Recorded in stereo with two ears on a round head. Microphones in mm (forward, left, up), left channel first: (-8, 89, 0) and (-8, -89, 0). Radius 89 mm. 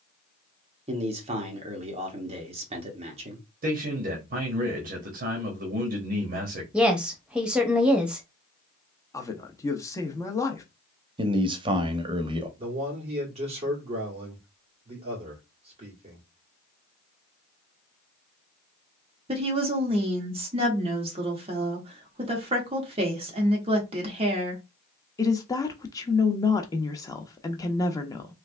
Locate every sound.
0.9 s a man speaking: 30° right (ahead or behind), 1.1 m
3.6 s a man speaking: 45° right (ahead or behind), 1.0 m
6.7 s a woman speaking: 5° right (ahead or behind), 0.8 m
9.1 s a man speaking: 15° left (ahead or behind), 0.6 m
11.2 s a man speaking: 25° right (ahead or behind), 0.7 m
12.6 s a man speaking: 30° right (ahead or behind), 2 m
19.3 s a woman speaking: 30° right (ahead or behind), 1.3 m
25.2 s a woman speaking: 15° left (ahead or behind), 0.5 m